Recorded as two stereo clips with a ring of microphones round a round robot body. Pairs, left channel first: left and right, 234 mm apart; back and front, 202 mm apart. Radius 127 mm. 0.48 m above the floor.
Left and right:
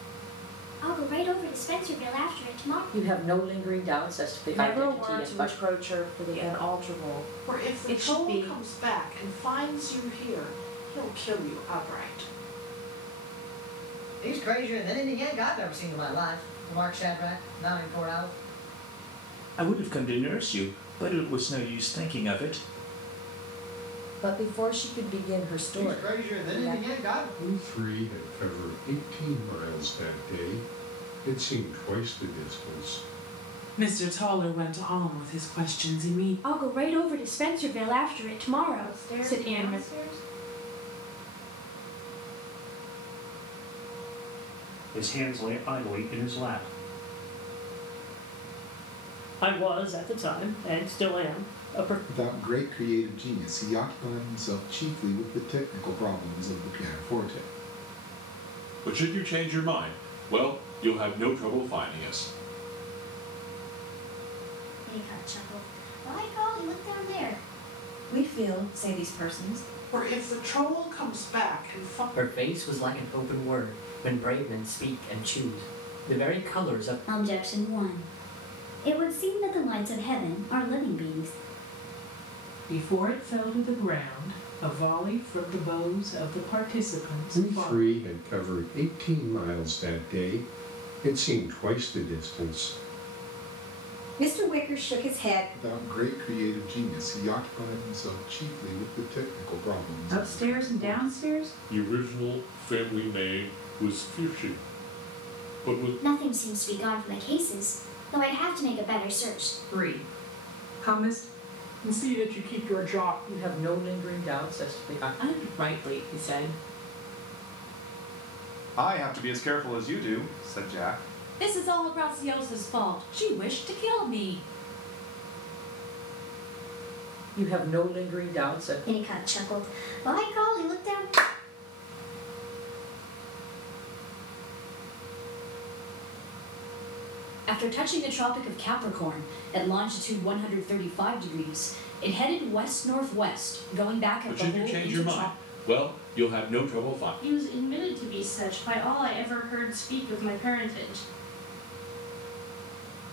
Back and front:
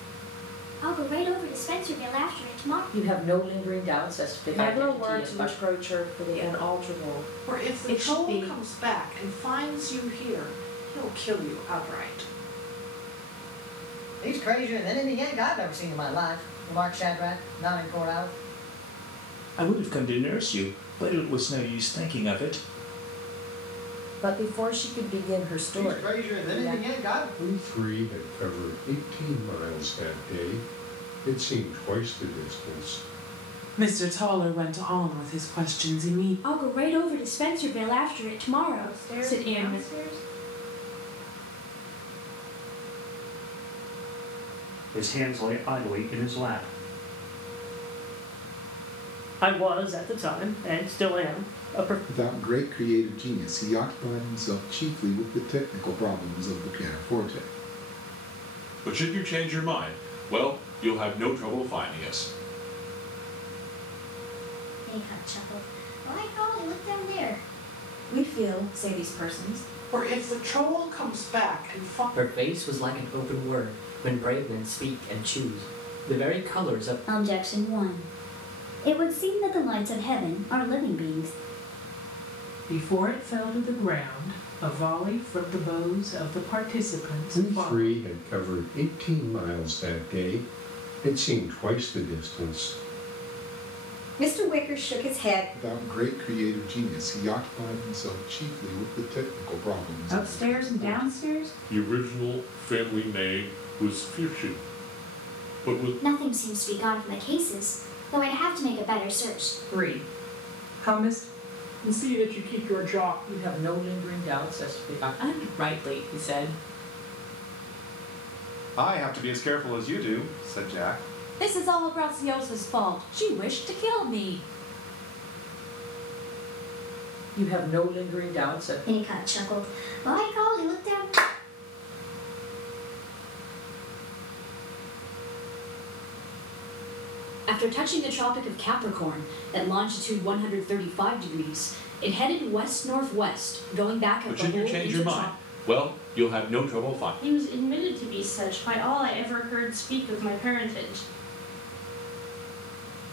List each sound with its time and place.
0.8 s a woman speaking: 60° left, 1.9 m
2.9 s a woman speaking: 155° right, 0.9 m
4.5 s a woman speaking: 135° right, 0.8 m
7.5 s a woman speaking: 70° left, 1.6 m
14.2 s a man speaking: 115° left, 1.9 m
19.6 s a man speaking: 155° left, 0.7 m
24.2 s a woman speaking: 65° left, 0.7 m
25.8 s a man speaking: 120° right, 1.2 m
27.4 s a man speaking: 130° left, 1.8 m
33.8 s a woman speaking: 65° left, 0.9 m
36.4 s a woman speaking: 170° right, 0.7 m
38.8 s a woman speaking: 65° left, 1.8 m
44.9 s a man speaking: 70° left, 1.2 m
49.4 s a man speaking: 75° left, 0.7 m
52.1 s a man speaking: 155° left, 1.2 m
58.9 s a man speaking: 85° right, 0.9 m
64.9 s a woman speaking: 160° left, 1.3 m
68.1 s a woman speaking: 60° left, 1.9 m
69.9 s a woman speaking: 65° left, 1.6 m
72.2 s a man speaking: 55° left, 1.9 m
77.1 s a woman speaking: 120° left, 0.9 m
82.7 s a woman speaking: 140° left, 1.4 m
87.3 s a man speaking: 80° right, 1.0 m
94.2 s a woman speaking: 95° right, 1.1 m
95.5 s a man speaking: 90° left, 1.6 m
100.1 s a woman speaking: 75° right, 1.1 m
101.7 s a man speaking: 115° left, 0.7 m
106.0 s a woman speaking: 120° left, 1.4 m
109.7 s a woman speaking: 70° left, 1.7 m
111.8 s a woman speaking: 5° left, 1.5 m
113.3 s a woman speaking: 10° left, 0.8 m
115.2 s a woman speaking: 95° right, 0.9 m
118.8 s a man speaking: 150° left, 0.8 m
121.4 s a woman speaking: 115° left, 0.8 m
127.4 s a woman speaking: 160° right, 0.8 m
128.9 s a woman speaking: 40° left, 1.4 m
131.1 s a clap: 55° right, 1.1 m
137.5 s a woman speaking: 55° left, 1.8 m
144.3 s a man speaking: 85° left, 0.9 m
147.2 s a woman speaking: 100° left, 1.7 m